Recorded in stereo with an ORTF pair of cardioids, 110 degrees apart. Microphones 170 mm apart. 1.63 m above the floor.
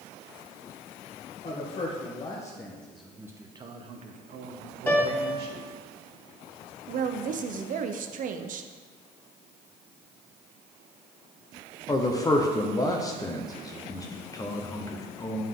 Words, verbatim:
Uh, the first and last stanzas of Mister Todd Hunter's poem. Well, this is very strange. Are the first and last stanzas of Mister Todd Hunter's poem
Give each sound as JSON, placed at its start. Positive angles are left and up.
{"t": 1.4, "sound": "a man speaking", "azimuth_deg": 40, "distance_m": 1.4}
{"t": 4.9, "sound": "a piano", "azimuth_deg": 10, "distance_m": 3.0}
{"t": 6.9, "sound": "a woman speaking", "azimuth_deg": -50, "distance_m": 0.8}
{"t": 11.9, "sound": "a man speaking", "azimuth_deg": 20, "distance_m": 1.0}